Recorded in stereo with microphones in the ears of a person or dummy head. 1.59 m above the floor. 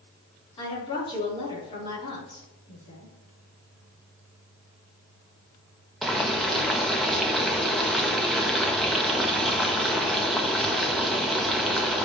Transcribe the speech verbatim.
"I have brought you a letter from my aunt," he said.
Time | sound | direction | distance
0.6 | a woman speaking | 35° left (ahead or behind) | 4.5 m
6.0 | boiling | 10° left (ahead or behind) | 1.0 m